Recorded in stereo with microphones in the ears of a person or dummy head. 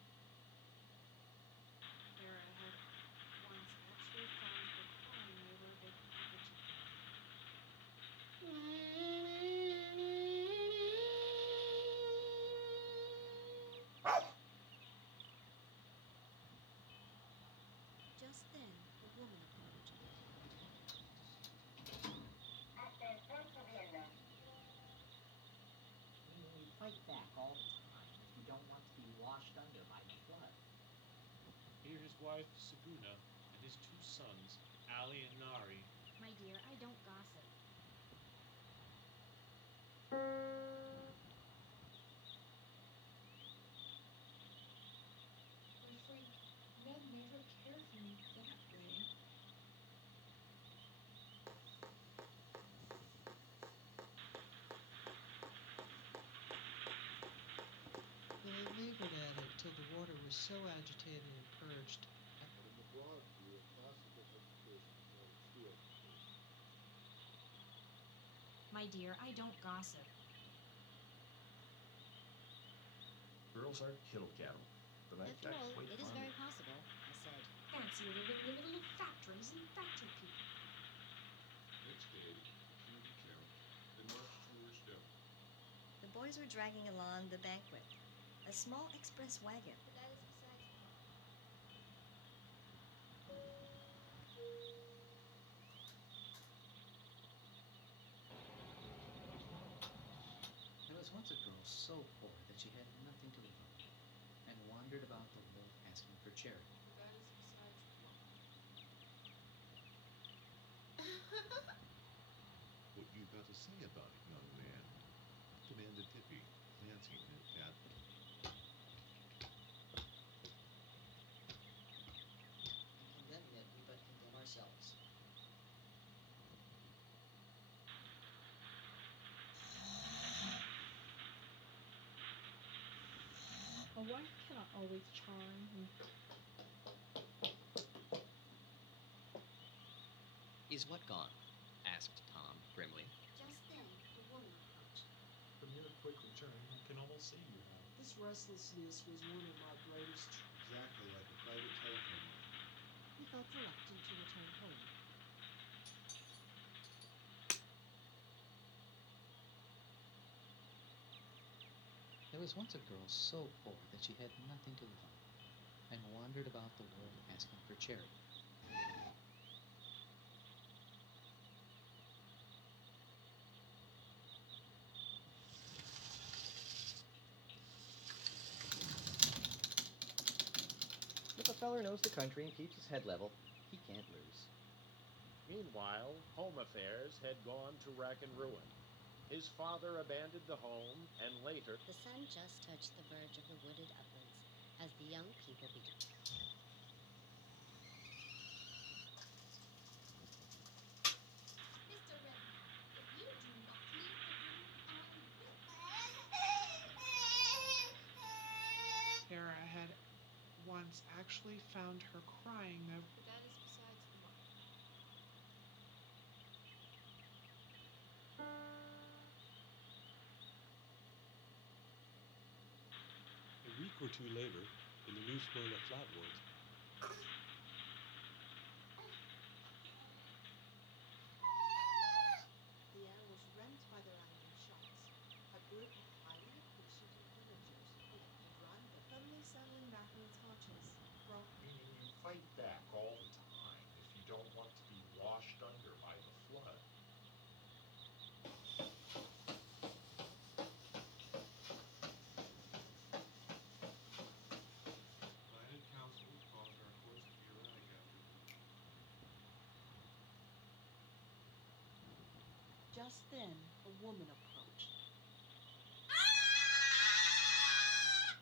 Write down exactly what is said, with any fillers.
There I had once actually found a crying neighbor that Just then, a woman approached. You fight back all the time if you don't want to be washed under by the flood. Here his wife, Saguna, and his two sons, Ali and Nari. My dear, I don't gossip. I'm afraid Ned never cared for me that way. They labored at it till the water was so agitated and purged. In the broad view, a classical education is not a true education. My dear, I don't gossip. Girls are kittle cattle, but I After all, it is very possible, I said. Fancy living in little factories and factory people. Next day, came to camp, and marched towards them. The boys were dragging along the banquet, a small express wagon. But that is besides the point. There was once a girl so poor that she had nothing to live on, and wandered about the world asking for charity. But that is besides the point. What you got to say about it, young man? Demanded Tippy, glancing at condemn yet we but condemn ourselves. A wife cannot always charm. Is what gone? Asked Tom grimly. Just then, the woman approached. From your quick return, I can almost say you have. This restlessness was one of my greatest. Exactly like a private telephone. He felt reluctant to return home. There was once a girl so poor that she had nothing to live on, and wandered about the world asking for charity. If a feller knows the country and keeps his head level, he can't lose. Meanwhile, home affairs had gone to wreck and ruin. His father abandoned the home, and later... The sun just touched the verge of the wooded uplands as the young people began. Mister Redmond, if you do not leave the room, I will... Sarah had once actually found her crying, though. But that is besides the point. A week or two later, in the New Smyrna flatwoods, the air was rent by their angry shots. A group of highly appreciative villagers collected round them. Suddenly settling back in its haunches, broke. Meaning you fight back all the time if you don't want to be washed under by the flood. Just then, a woman approached.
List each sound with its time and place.
2.2 s a woman speaking: 45° left (ahead or behind), 1.5 m
8.4 s singing: 60° right (ahead or behind), 1.8 m
14.0 s a dog barking: 15° right (ahead or behind), 0.7 m
18.2 s a woman speaking: 55° right (ahead or behind), 0.7 m
20.0 s a sliding door: 45° left (ahead or behind), 0.9 m
26.2 s a man speaking: 90° right, 1.6 m
31.8 s a man speaking: 50° right (ahead or behind), 1.6 m
36.2 s a woman speaking: 10° right (ahead or behind), 0.8 m
40.1 s a piano: 45° left (ahead or behind), 0.8 m
45.8 s a woman speaking: 70° left (ahead or behind), 3 m
51.5 s dripping: 15° right (ahead or behind), 0.7 m
58.4 s a woman speaking: 60° left (ahead or behind), 0.9 m
62.6 s a man speaking: 60° right (ahead or behind), 2.0 m
68.7 s a woman speaking: 80° left, 1.1 m
73.5 s a man speaking: 85° left, 1.2 m
75.2 s a woman speaking: 35° left (ahead or behind), 0.5 m
77.7 s a woman speaking: 90° left, 1.5 m
81.8 s a man speaking: 75° left (ahead or behind), 4.5 m
84.1 s a gunshot: 85° left, 1.5 m
86.0 s a woman speaking: 60° left (ahead or behind), 0.8 m
89.9 s a woman speaking: 70° left (ahead or behind), 3 m
93.3 s a chime: 65° left (ahead or behind), 3 m
98.3 s a sliding door: 10° left (ahead or behind), 0.6 m
100.9 s a man speaking: 65° left (ahead or behind), 1.6 m
106.8 s a woman speaking: 75° left (ahead or behind), 4.5 m
111.0 s a giggle: 75° left (ahead or behind), 1.7 m
113.0 s a man speaking: 55° right (ahead or behind), 0.7 m
117.8 s footsteps: 35° left (ahead or behind), 1.8 m; by 122.8 s 55° right (ahead or behind), 2.5 m
123.0 s a man speaking: 70° left (ahead or behind), 2.5 m
129.5 s snoring: 75° left (ahead or behind), 1.8 m
133.9 s a woman speaking: 35° right (ahead or behind), 0.7 m
136.0 s running footsteps: 65° left (ahead or behind), 3 m; by 139.5 s 40° left (ahead or behind), 1.6 m
140.7 s a man speaking: 50° left (ahead or behind), 0.5 m
143.4 s a woman speaking: 80° left, 5 m
145.6 s a man speaking: 80° left, 1.4 m
148.0 s a woman speaking: 75° left (ahead or behind), 1.6 m
150.5 s a man speaking: 80° left, 4 m
153.2 s a woman speaking: 65° right (ahead or behind), 0.7 m
155.8 s cutlery clinking: 80° left, 4 m
157.5 s breaking glass: 40° left (ahead or behind), 0.6 m
162.3 s a man speaking: 20° left (ahead or behind), 0.8 m
168.6 s a bird: 65° left (ahead or behind), 4 m
175.3 s a sliding door: 35° right (ahead or behind), 0.7 m
178.7 s typing on a keyboard: 5° right (ahead or behind), 0.7 m
181.4 s a man speaking: 5° right (ahead or behind), 0.6 m
185.5 s a man speaking: 20° right (ahead or behind), 0.6 m
191.9 s a woman speaking: 30° right (ahead or behind), 0.7 m
196.0 s a hiss: 80° left, 5 m
199.2 s frying: 80° left, 4 m
201.9 s a woman speaking: 65° left (ahead or behind), 2.5 m
205.7 s a baby crying: 15° right (ahead or behind), 1.1 m
209.3 s a woman speaking: 50° right (ahead or behind), 1.0 m
213.2 s a woman speaking: 80° right, 1.0 m
218.4 s a piano: 55° right (ahead or behind), 2.0 m
223.6 s a man speaking: 35° left (ahead or behind), 0.5 m
227.0 s a baby crying: 70° right (ahead or behind), 1.4 m
232.9 s a woman speaking: 60° left (ahead or behind), 1.5 m
239.1 s a woman speaking: 45° right (ahead or behind), 1.1 m
241.6 s a man speaking: 80° left, 4 m
248.4 s running footsteps: 35° left (ahead or behind), 1.6 m; by 255.3 s 70° left (ahead or behind), 5.5 m
255.4 s a man speaking: 80° left, 4 m
258.5 s a finger snap: 80° left, 1.3 m
262.9 s a woman speaking: 5° right (ahead or behind), 0.9 m
266.1 s a scream: 70° left (ahead or behind), 3 m